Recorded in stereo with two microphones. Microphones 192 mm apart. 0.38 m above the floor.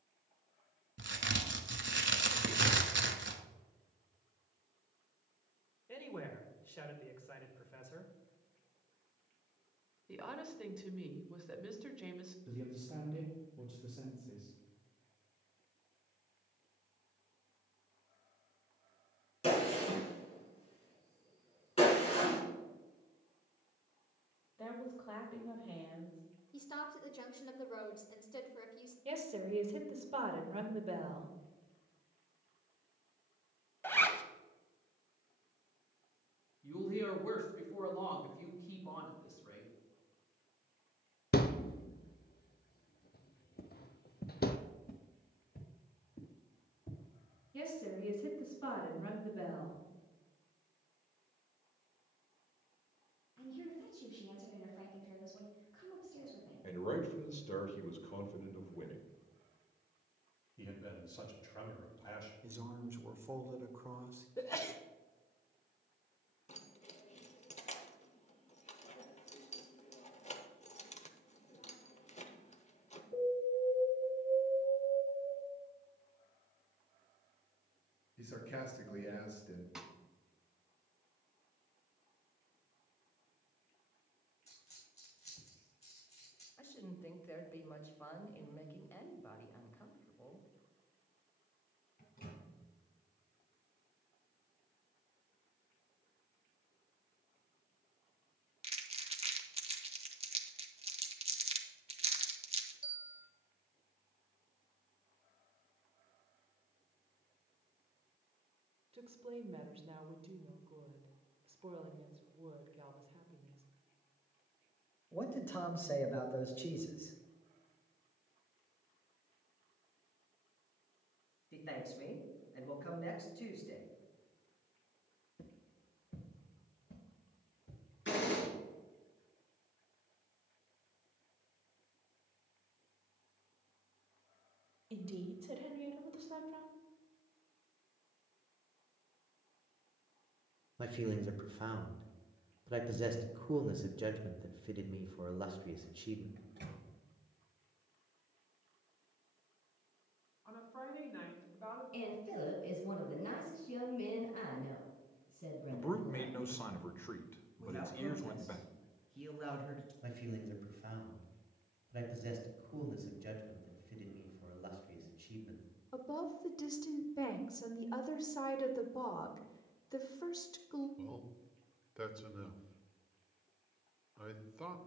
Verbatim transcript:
Anywhere! Shouted the excited professor. The oddest thing to me was that Mister Jameson Does he understand it, or just the sentences? There was clapping of hands. He stopped at the junction of the roads and stood for a few seconds. Yes, sir, he has hit the spot and rung the bell. You'll hear worse before long if you keep on at this rate. Yes, sir, he has hit the spot and rung the bell. "I'm here to fetch you," she answered in her frank and fearless way. "Come upstairs with me." And right from the start he was confident of winning. He had been in such a tremor of passion. His arms were folded across. He sarcastically asked, and I shouldn't think there'd be much fun in making anybody uncomfortable. To explain matters now would do no good. Spoiling answer would Galva's happiness. What did Tom say about those cheeses? He thanks me and will come next Tuesday. "Indeed?" said Henrietta with a slight frown. My feelings are profound, but I possessed a coolness of judgment that fitted me for illustrious achievement. On a Friday night, about a... "And Philip is one of the nicest young men I know," said Brenda. The brute politely. Made no sign of retreat, but Without its ears protest, went bent. He allowed her to... My feelings are profound, but I possessed a coolness of judgment that fitted me for illustrious achievement. Above the distant banks on the other side of the bog, the first gl... Well, that's enough. I thought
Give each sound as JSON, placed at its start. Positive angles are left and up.
{"t": 1.0, "sound": "a crack", "side_deg": -75, "distance_m": 0.9}
{"t": 5.9, "sound": "a man speaking", "side_deg": 10, "distance_m": 1.3}
{"t": 10.1, "sound": "a woman speaking", "side_deg": -5, "distance_m": 1.2}
{"t": 12.5, "sound": "a man speaking", "side_deg": -5, "distance_m": 2.5}
{"t": 19.4, "sound": "a gunshot", "side_deg": 30, "distance_m": 3.5}
{"t": 24.6, "sound": "a woman speaking", "side_deg": 25, "distance_m": 1.5}
{"t": 26.5, "sound": "a woman speaking", "side_deg": 25, "distance_m": 1.1}
{"t": 29.1, "sound": "a woman speaking", "side_deg": -30, "distance_m": 1.3}
{"t": 33.8, "sound": "a zipper", "side_deg": 10, "distance_m": 0.7}
{"t": 36.6, "sound": "a woman speaking", "side_deg": 15, "distance_m": 3.0}
{"t": 41.3, "sound": "a thud", "side_deg": 55, "distance_m": 0.6}
{"t": 43.6, "sound": "footsteps", "side_deg": 55, "distance_m": 1.0}
{"t": 47.5, "sound": "a woman speaking", "side_deg": 25, "distance_m": 4.0}
{"t": 53.4, "sound": "a woman speaking", "side_deg": 25, "distance_m": 3.5}
{"t": 56.6, "sound": "a man speaking", "side_deg": 35, "distance_m": 1.5}
{"t": 60.6, "sound": "a man speaking", "side_deg": 20, "distance_m": 3.0}
{"t": 62.4, "sound": "a man speaking", "side_deg": -15, "distance_m": 1.0}
{"t": 64.4, "sound": "a sneeze", "side_deg": 15, "distance_m": 0.9}
{"t": 66.5, "sound": "keys jangling", "side_deg": 35, "distance_m": 0.8}
{"t": 73.1, "sound": "an alarm", "side_deg": 70, "distance_m": 2.5}
{"t": 78.2, "sound": "a man speaking", "side_deg": 65, "distance_m": 2.5}
{"t": 79.8, "sound": "a snare drum", "side_deg": 0, "distance_m": 0.9}
{"t": 84.5, "sound": "a dropped coin", "side_deg": 35, "distance_m": 2.5}
{"t": 86.6, "sound": "a woman speaking", "side_deg": 10, "distance_m": 1.5}
{"t": 92.0, "sound": "a microwave", "side_deg": 50, "distance_m": 2.5}
{"t": 98.6, "sound": "crumpling", "side_deg": -30, "distance_m": 1.0}
{"t": 102.8, "sound": "a bell", "side_deg": 40, "distance_m": 1.7}
{"t": 108.9, "sound": "a woman speaking", "side_deg": -30, "distance_m": 1.1}
{"t": 115.1, "sound": "a man speaking", "side_deg": 10, "distance_m": 1.5}
{"t": 121.5, "sound": "a man speaking", "side_deg": 60, "distance_m": 3.0}
{"t": 125.4, "sound": "footsteps", "side_deg": 75, "distance_m": 1.9}
{"t": 128.1, "sound": "a gunshot", "side_deg": 75, "distance_m": 4.0}
{"t": 134.9, "sound": "a woman speaking", "side_deg": -30, "distance_m": 1.7}
{"t": 140.8, "sound": "a man speaking", "side_deg": -25, "distance_m": 0.8}
{"t": 146.4, "sound": "a microwave", "side_deg": -65, "distance_m": 1.5}
{"t": 150.4, "sound": "a woman speaking", "side_deg": 15, "distance_m": 3.0}
{"t": 151.9, "sound": "a woman speaking", "side_deg": 40, "distance_m": 4.0}
{"t": 155.7, "sound": "a man speaking", "side_deg": 10, "distance_m": 0.8}
{"t": 157.6, "sound": "a man speaking", "side_deg": 5, "distance_m": 4.0}
{"t": 160.0, "sound": "a man speaking", "side_deg": -55, "distance_m": 2.0}
{"t": 165.9, "sound": "a woman speaking", "side_deg": 20, "distance_m": 0.9}
{"t": 171.0, "sound": "a man speaking", "side_deg": -5, "distance_m": 0.8}